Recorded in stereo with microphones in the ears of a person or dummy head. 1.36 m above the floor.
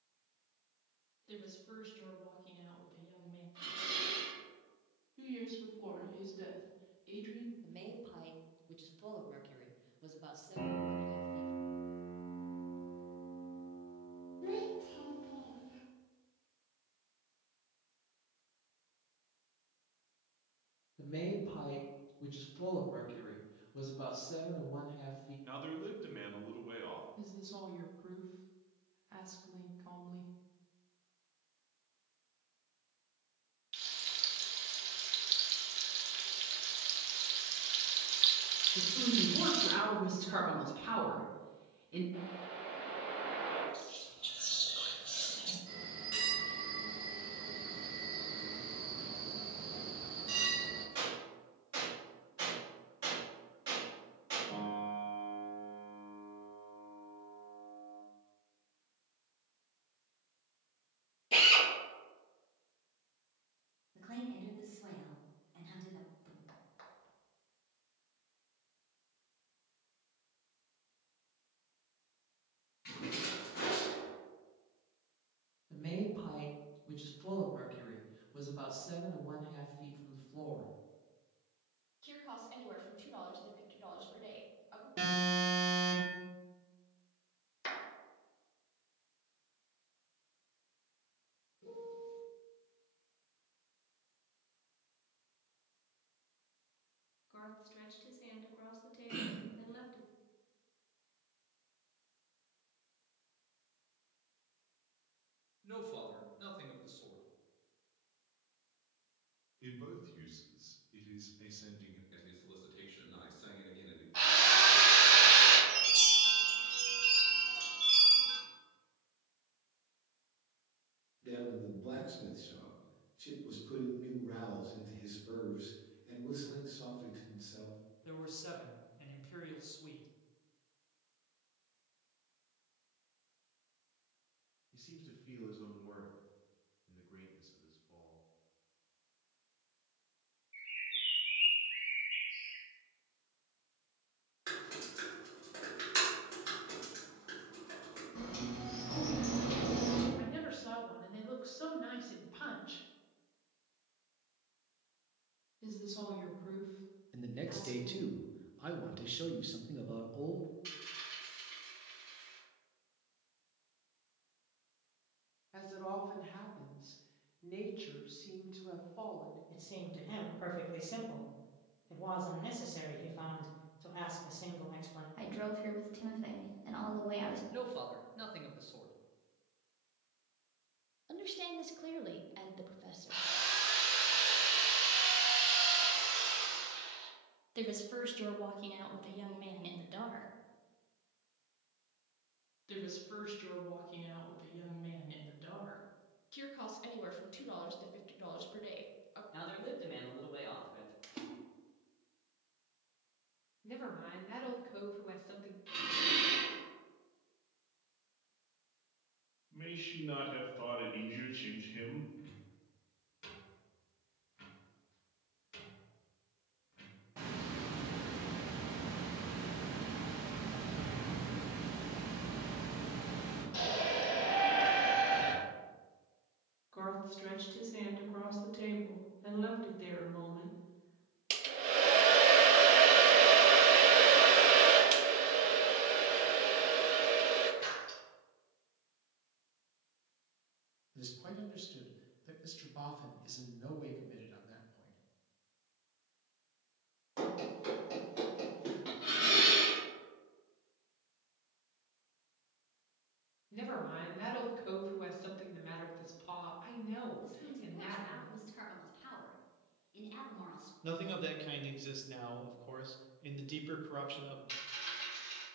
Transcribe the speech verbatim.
There was first her walking out with a young man. Two years before his death, Adrian The main pipe, which is full of mercury, was about seventy-one and a half feet. The main pipe, which is full of mercury, was about seven and one half feet. Now there lived a man a little way off. Is this all your proof? Asked Link calmly. Exclusions work for our Missus Carbuncle's power. In McLean entered the swale and hunted up the The main pipe, which is full of mercury, was about seven and one half feet from the floor. Cure costs anywhere from two dollars to fifty dollars per day. A group Garth stretched his hand across the table, then left it. No, father, nothing of the sort. In both uses, it is ascending as the solicitation. I sang it again in the... Down in the blacksmith shop, Chip was putting new rowels into his spurs and whistling softly to himself. There were seven, an imperial suite. He seems to feel his own worth in the greatness of his fall. I never saw one, and they look so nice in Punch. Is this all your proof? And the next Ask day, Link. too, I want to show you something about old... As it often happens, nature seemed to have fallen. It seemed to him perfectly simple. It was unnecessary, he found, to ask a single explanation. I drove here with Timothy, and all the way I was... No, father, nothing of the sort. Understand this clearly, added the professor. There was first your walking out with a young man in the dark. There was first your walking out with a young man in the dark. Cure costs anywhere from two dollars to fifty dollars per day. A now there lived a man a little way off who had... Never mind, that old cove who has something... May she not have thought it easier to change him? Garth stretched his hand across the table, then left it there a moment. It is quite understood that Mister Boffin is in no way committed on that point. Never mind, that old cove who has something the matter with his paw. I know. Exclusions and that for our Missus Carbuncle's power. In Albemarle... Nothing of that kind exists now, of course, in the deeper corruption of...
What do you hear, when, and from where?
1.3 s a woman speaking: 25° left (ahead or behind), 1.3 m
3.5 s dishes clattering: 20° right (ahead or behind), 1.2 m
5.2 s a woman speaking: 40° right (ahead or behind), 1.3 m
7.6 s a woman speaking: 40° right (ahead or behind), 0.6 m
10.6 s a piano: 40° left (ahead or behind), 0.7 m
14.4 s a child speaking: 20° left (ahead or behind), 0.6 m
21.0 s a woman speaking: 75° left (ahead or behind), 0.7 m
25.4 s a man speaking: 15° right (ahead or behind), 0.8 m
27.2 s a woman speaking: 20° right (ahead or behind), 0.6 m
33.7 s frying: 40° right (ahead or behind), 0.7 m
38.8 s a woman speaking: 20° right (ahead or behind), 1.0 m
42.1 s a whoosh: 35° left (ahead or behind), 1.4 m
43.7 s whispering: 5° left (ahead or behind), 1.0 m
45.7 s a bell: 25° right (ahead or behind), 0.5 m
51.0 s a gunshot: 25° right (ahead or behind), 1.4 m
54.5 s a piano: 20° left (ahead or behind), 1.2 m
61.3 s a drill: 30° left (ahead or behind), 1.1 m
64.0 s a woman speaking: 50° right (ahead or behind), 1.1 m
66.5 s a crack: 50° left (ahead or behind), 0.9 m
72.8 s a splash: 40° left (ahead or behind), 0.6 m
75.7 s a woman speaking: centre (ahead or behind), 1.8 m
82.0 s a woman speaking: 10° left (ahead or behind), 2.0 m
85.0 s an alarm: 40° right (ahead or behind), 1.0 m
87.7 s a clap: 60° left (ahead or behind), 1.0 m
91.6 s a piano: 65° left (ahead or behind), 0.9 m
97.3 s a woman speaking: 55° left (ahead or behind), 0.8 m
99.1 s throat clearing: 35° right (ahead or behind), 1.7 m
105.6 s a man speaking: 60° right (ahead or behind), 0.8 m
109.6 s a man speaking: 65° right (ahead or behind), 0.9 m
112.1 s a man speaking: 35° left (ahead or behind), 1.7 m
114.1 s a drill: 50° right (ahead or behind), 1.6 m
115.7 s a chime: 40° right (ahead or behind), 0.9 m
121.2 s a man speaking: 15° right (ahead or behind), 1.6 m
128.1 s a man speaking: 90° left, 0.6 m
134.7 s a man speaking: 30° left (ahead or behind), 1.8 m
140.5 s a bird: 35° left (ahead or behind), 1.1 m
144.5 s typing on a keyboard: 15° right (ahead or behind), 1.5 m
148.2 s a sliding door: 80° left, 0.9 m
150.2 s a woman speaking: 10° left (ahead or behind), 1.0 m
155.6 s a woman speaking: centre (ahead or behind), 1.5 m
157.1 s a man speaking: 10° right (ahead or behind), 0.6 m
160.6 s a dropped coin: 15° right (ahead or behind), 0.9 m
165.5 s a woman speaking: 10° left (ahead or behind), 0.8 m
169.5 s a man speaking: 15° left (ahead or behind), 0.8 m
175.2 s a woman speaking: 10° right (ahead or behind), 1.0 m
177.5 s a man speaking: 10° right (ahead or behind), 0.6 m
181.1 s a woman speaking: 20° right (ahead or behind), 0.5 m
183.1 s a drill: 50° right (ahead or behind), 1.2 m
187.6 s a woman speaking: 40° right (ahead or behind), 0.7 m
192.7 s a woman speaking: 60° left (ahead or behind), 1.4 m
196.3 s a woman speaking: 60° left (ahead or behind), 0.5 m
199.3 s a man speaking: 15° left (ahead or behind), 1.2 m
201.0 s a splash: 5° right (ahead or behind), 0.7 m
203.6 s a woman speaking: 15° left (ahead or behind), 0.8 m
205.7 s dishes clattering: centre (ahead or behind), 1.3 m
209.5 s a man speaking: 15° left (ahead or behind), 1.2 m
212.2 s a cupboard door: 55° left (ahead or behind), 0.7 m
217.2 s a hiss: 10° right (ahead or behind), 0.8 m
223.5 s a shout: 80° left, 1.0 m
226.7 s a woman speaking: 10° left (ahead or behind), 1.4 m
231.3 s a hair dryer: 40° right (ahead or behind), 0.5 m
237.6 s breaking glass: 40° left (ahead or behind), 1.9 m
240.9 s a man speaking: 85° right, 1.1 m
247.2 s running footsteps: 30° right (ahead or behind), 1.8 m; by 249.0 s 5° left (ahead or behind), 1.4 m
249.0 s dishes clattering: 25° left (ahead or behind), 0.6 m
253.5 s a woman speaking: 40° left (ahead or behind), 1.3 m
257.2 s a woman speaking: 40° left (ahead or behind), 1.0 m
260.8 s a man speaking: 45° right (ahead or behind), 0.8 m
264.5 s a dropped coin: 40° left (ahead or behind), 1.4 m